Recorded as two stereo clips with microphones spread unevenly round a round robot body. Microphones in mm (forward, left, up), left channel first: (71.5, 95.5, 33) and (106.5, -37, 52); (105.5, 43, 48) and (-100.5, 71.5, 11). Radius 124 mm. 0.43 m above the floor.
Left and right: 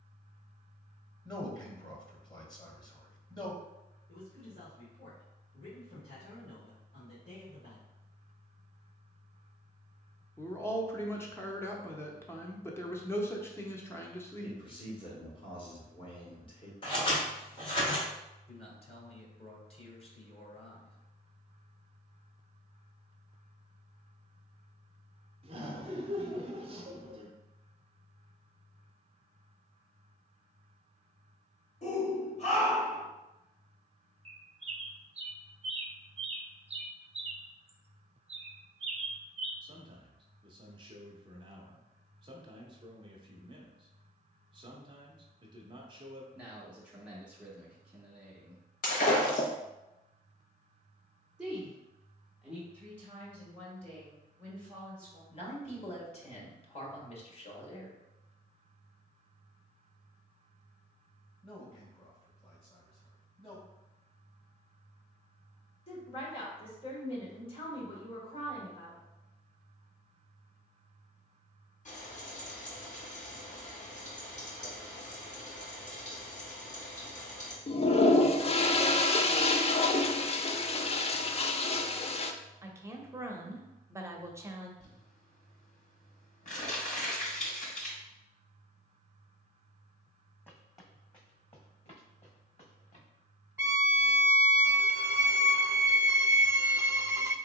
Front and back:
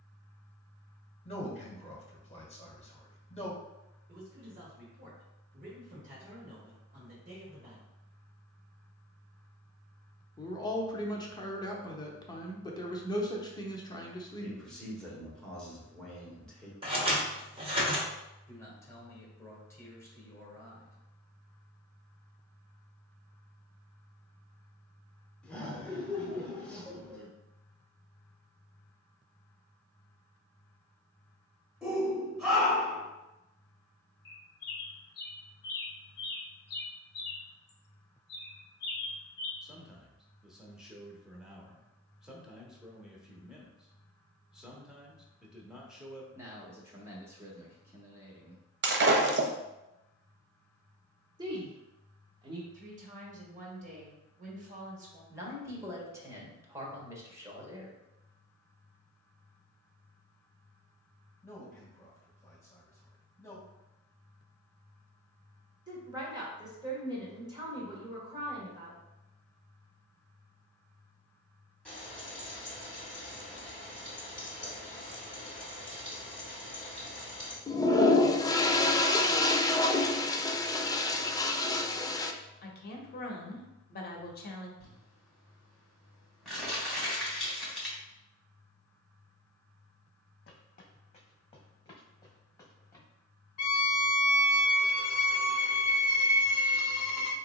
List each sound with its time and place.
1.2 s a man speaking: 55° left, 1.7 m
4.1 s a man speaking: 140° left, 1.5 m
10.4 s a man speaking: 65° left, 0.9 m
14.4 s a man speaking: 90° left, 1.8 m
16.8 s scissors: 130° left, 1.4 m
18.5 s a man speaking: 75° left, 1.8 m
25.4 s laughter: 105° right, 0.9 m
31.8 s a shout: 90° left, 1.6 m
34.2 s a bird: 40° right, 0.8 m
39.6 s a man speaking: 115° right, 0.8 m
46.4 s a man speaking: 165° right, 0.7 m
48.8 s breaking glass: 140° left, 0.8 m
51.4 s a woman speaking: 165° right, 0.8 m
52.7 s a woman speaking: 175° left, 1.7 m
55.3 s a man speaking: 105° left, 1.5 m
61.4 s a man speaking: 70° left, 2.5 m
65.9 s a woman speaking: 120° left, 1.7 m
71.8 s frying: 80° left, 2.5 m
77.7 s a toilet flushing: 70° left, 0.5 m
82.6 s a woman speaking: 5° right, 0.9 m
84.8 s crumpling: 85° left, 2 m
90.5 s footsteps: 25° left, 1.0 m; by 93.0 s 65° left, 2.5 m
93.6 s a violin: 5° right, 0.5 m